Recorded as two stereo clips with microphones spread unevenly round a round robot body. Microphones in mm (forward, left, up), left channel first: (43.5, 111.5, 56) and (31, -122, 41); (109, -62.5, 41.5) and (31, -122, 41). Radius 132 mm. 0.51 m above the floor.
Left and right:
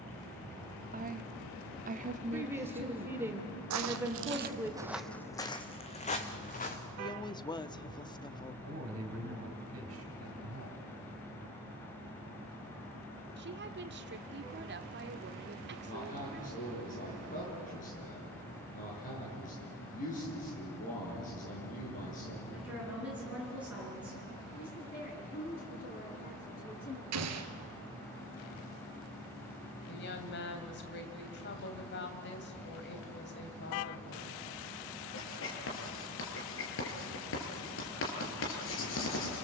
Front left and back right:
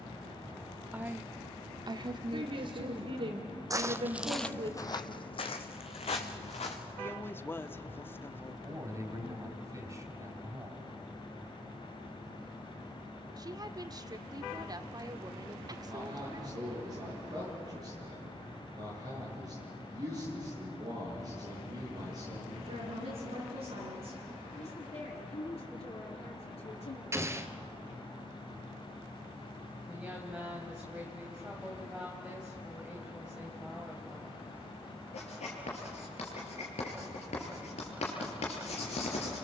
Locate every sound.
0.9 s a woman speaking: 75° right, 1.0 m; by 3.3 s 155° right, 1.7 m
2.3 s a woman speaking: 170° right, 1.5 m
3.7 s footsteps: 90° right, 1.5 m; by 6.8 s 35° left, 3.5 m
7.0 s a woman speaking: 35° left, 0.9 m
8.6 s a man speaking: 90° right, 3.5 m
13.4 s a woman speaking: 105° right, 1.4 m
15.8 s a man speaking: 145° left, 8 m
22.5 s a woman speaking: straight behind, 9 m
24.6 s a woman speaking: 40° left, 5 m
27.1 s an explosion: 80° right, 2 m
29.9 s a woman speaking: 130° left, 3 m
35.1 s writing: 55° left, 4.5 m